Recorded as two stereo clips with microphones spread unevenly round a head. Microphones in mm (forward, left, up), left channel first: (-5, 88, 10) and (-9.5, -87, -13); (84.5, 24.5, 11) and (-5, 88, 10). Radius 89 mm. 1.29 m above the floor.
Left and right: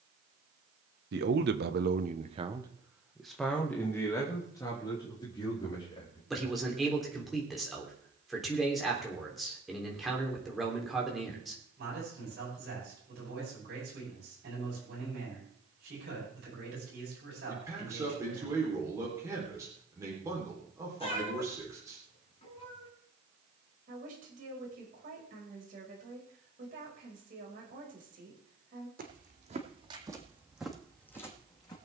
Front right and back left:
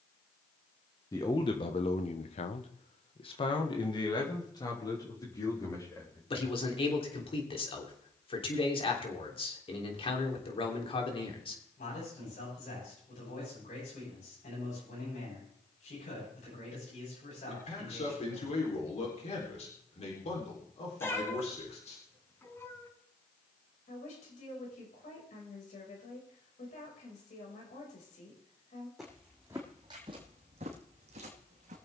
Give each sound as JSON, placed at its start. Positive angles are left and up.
{"t": 1.1, "sound": "a man speaking", "azimuth_deg": -105, "distance_m": 1.5}
{"t": 6.3, "sound": "a man speaking", "azimuth_deg": 0, "distance_m": 3.5}
{"t": 11.8, "sound": "a man speaking", "azimuth_deg": -55, "distance_m": 10.0}
{"t": 17.5, "sound": "a man speaking", "azimuth_deg": -15, "distance_m": 3.5}
{"t": 21.0, "sound": "a cat meowing", "azimuth_deg": 30, "distance_m": 4.0}
{"t": 23.9, "sound": "a woman speaking", "azimuth_deg": -45, "distance_m": 5.5}
{"t": 29.0, "sound": "footsteps", "azimuth_deg": -125, "distance_m": 2.5}